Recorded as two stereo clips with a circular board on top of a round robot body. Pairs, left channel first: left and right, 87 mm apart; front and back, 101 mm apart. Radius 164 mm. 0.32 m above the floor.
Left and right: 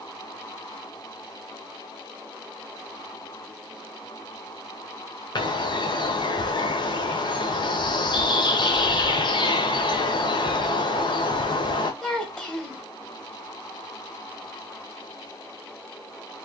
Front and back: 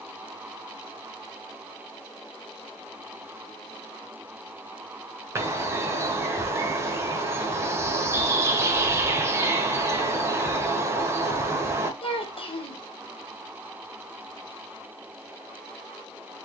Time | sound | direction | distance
5.3 | a bird | 115° left | 1.0 m
12.0 | a child speaking | 10° left | 1.8 m